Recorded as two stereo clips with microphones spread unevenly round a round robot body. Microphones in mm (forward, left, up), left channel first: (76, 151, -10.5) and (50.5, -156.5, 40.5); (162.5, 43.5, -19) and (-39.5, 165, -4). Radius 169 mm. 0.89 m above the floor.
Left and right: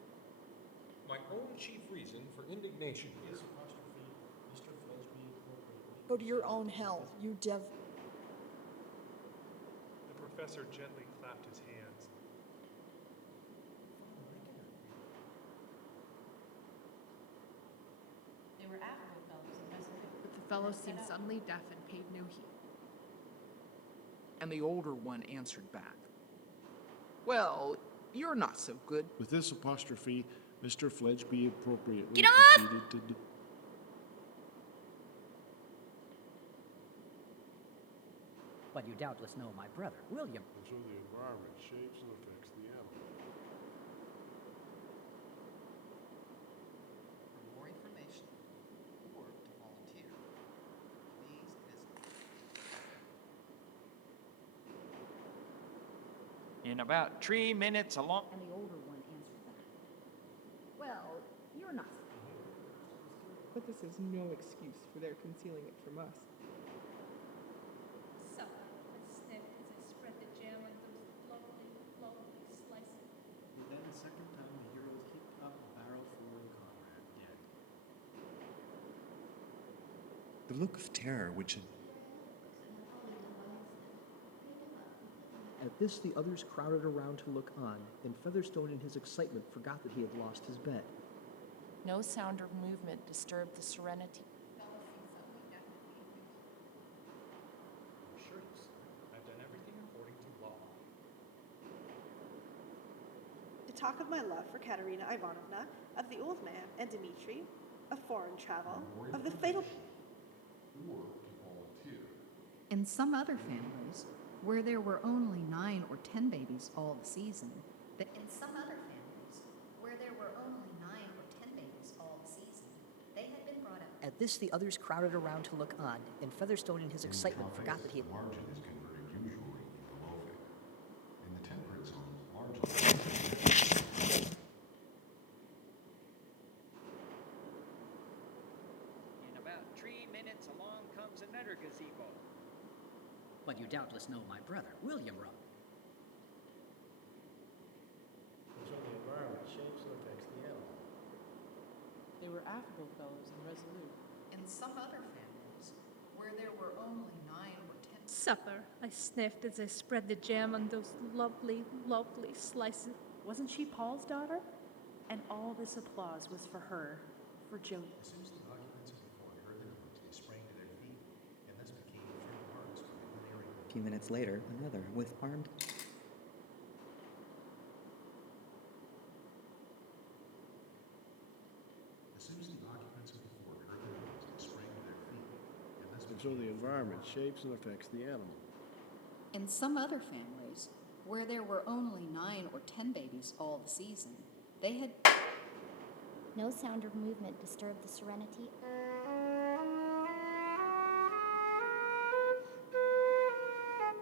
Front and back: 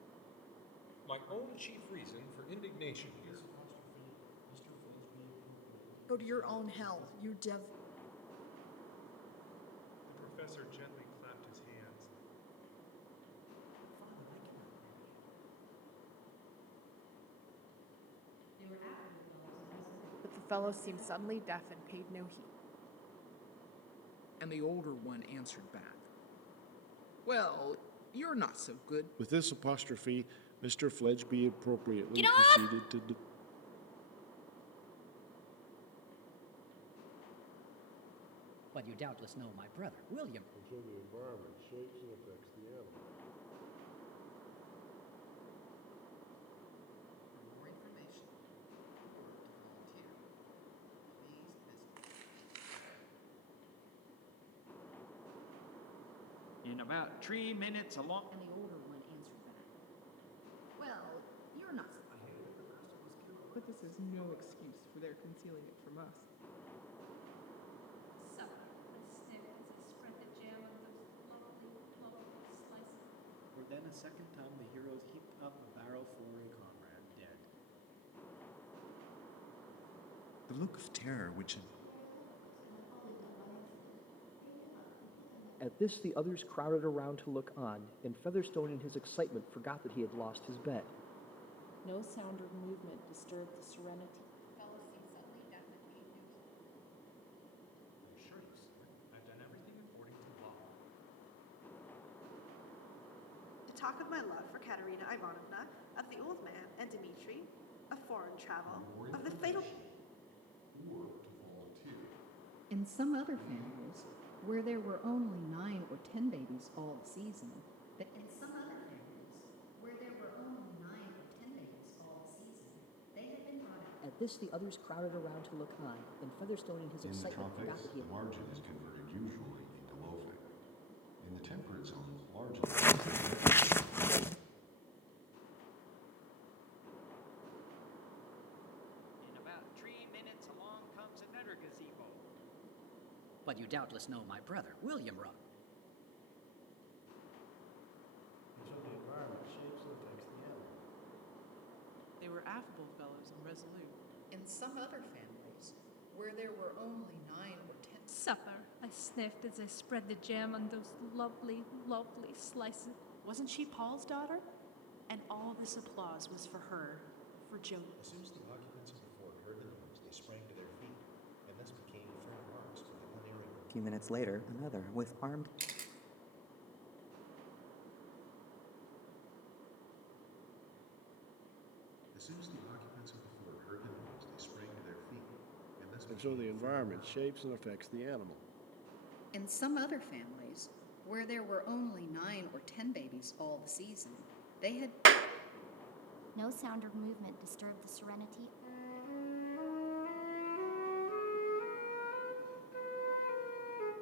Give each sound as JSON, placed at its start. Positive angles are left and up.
{"t": 1.1, "sound": "a man speaking", "azimuth_deg": 30, "distance_m": 4.0}
{"t": 3.1, "sound": "a man speaking", "azimuth_deg": -65, "distance_m": 4.0}
{"t": 6.1, "sound": "a woman speaking", "azimuth_deg": -20, "distance_m": 1.4}
{"t": 10.1, "sound": "a man speaking", "azimuth_deg": -5, "distance_m": 4.0}
{"t": 13.8, "sound": "a man speaking", "azimuth_deg": 145, "distance_m": 3.5}
{"t": 18.6, "sound": "a woman speaking", "azimuth_deg": -90, "distance_m": 7.0}
{"t": 20.2, "sound": "a woman speaking", "azimuth_deg": 70, "distance_m": 1.0}
{"t": 24.4, "sound": "a woman speaking", "azimuth_deg": 0, "distance_m": 1.0}
{"t": 29.2, "sound": "a man speaking", "azimuth_deg": 115, "distance_m": 0.8}
{"t": 32.1, "sound": "a shout", "azimuth_deg": -55, "distance_m": 0.8}
{"t": 38.7, "sound": "a man speaking", "azimuth_deg": 170, "distance_m": 0.6}
{"t": 40.5, "sound": "a man speaking", "azimuth_deg": -130, "distance_m": 1.9}
{"t": 47.3, "sound": "a man speaking", "azimuth_deg": -5, "distance_m": 6.0}
{"t": 52.0, "sound": "tearing paper", "azimuth_deg": -175, "distance_m": 4.5}
{"t": 56.6, "sound": "a man speaking", "azimuth_deg": -70, "distance_m": 0.9}
{"t": 58.3, "sound": "a woman speaking", "azimuth_deg": 160, "distance_m": 1.4}
{"t": 62.1, "sound": "a man speaking", "azimuth_deg": 160, "distance_m": 8.0}
{"t": 63.5, "sound": "a woman speaking", "azimuth_deg": -25, "distance_m": 1.2}
{"t": 68.2, "sound": "a woman speaking", "azimuth_deg": -160, "distance_m": 4.5}
{"t": 73.5, "sound": "a man speaking", "azimuth_deg": 125, "distance_m": 2.0}
{"t": 80.5, "sound": "a man speaking", "azimuth_deg": -30, "distance_m": 1.2}
{"t": 81.8, "sound": "a woman speaking", "azimuth_deg": -45, "distance_m": 6.5}
{"t": 85.6, "sound": "a man speaking", "azimuth_deg": 50, "distance_m": 0.7}
{"t": 91.8, "sound": "a woman speaking", "azimuth_deg": -105, "distance_m": 1.0}
{"t": 94.3, "sound": "a woman speaking", "azimuth_deg": 25, "distance_m": 7.0}
{"t": 98.0, "sound": "a man speaking", "azimuth_deg": -35, "distance_m": 4.0}
{"t": 103.7, "sound": "a woman speaking", "azimuth_deg": -25, "distance_m": 2.5}
{"t": 108.7, "sound": "a man speaking", "azimuth_deg": 180, "distance_m": 6.0}
{"t": 112.7, "sound": "a woman speaking", "azimuth_deg": -140, "distance_m": 0.7}
{"t": 118.1, "sound": "a woman speaking", "azimuth_deg": -95, "distance_m": 4.5}
{"t": 124.0, "sound": "a man speaking", "azimuth_deg": -95, "distance_m": 0.7}
{"t": 127.0, "sound": "a man speaking", "azimuth_deg": 85, "distance_m": 7.0}
{"t": 132.6, "sound": "scissors", "azimuth_deg": 40, "distance_m": 0.9}
{"t": 139.2, "sound": "a man speaking", "azimuth_deg": -35, "distance_m": 2.0}
{"t": 143.5, "sound": "a man speaking", "azimuth_deg": 130, "distance_m": 1.3}
{"t": 148.6, "sound": "a man speaking", "azimuth_deg": -50, "distance_m": 4.5}
{"t": 152.2, "sound": "a woman speaking", "azimuth_deg": 155, "distance_m": 1.6}
{"t": 154.3, "sound": "a woman speaking", "azimuth_deg": 95, "distance_m": 5.0}
{"t": 158.1, "sound": "a woman speaking", "azimuth_deg": -40, "distance_m": 1.1}
{"t": 163.2, "sound": "a woman speaking", "azimuth_deg": 180, "distance_m": 1.4}
{"t": 168.0, "sound": "a man speaking", "azimuth_deg": 85, "distance_m": 5.0}
{"t": 173.7, "sound": "a man speaking", "azimuth_deg": 40, "distance_m": 1.3}
{"t": 175.6, "sound": "a camera shutter", "azimuth_deg": 95, "distance_m": 3.5}
{"t": 182.1, "sound": "a man speaking", "azimuth_deg": 110, "distance_m": 8.5}
{"t": 186.1, "sound": "a man speaking", "azimuth_deg": 115, "distance_m": 0.8}
{"t": 189.3, "sound": "a woman speaking", "azimuth_deg": 15, "distance_m": 2.0}
{"t": 195.1, "sound": "a clap", "azimuth_deg": 110, "distance_m": 1.3}
{"t": 196.3, "sound": "a woman speaking", "azimuth_deg": -170, "distance_m": 0.7}
{"t": 198.6, "sound": "a flute", "azimuth_deg": -95, "distance_m": 2.0}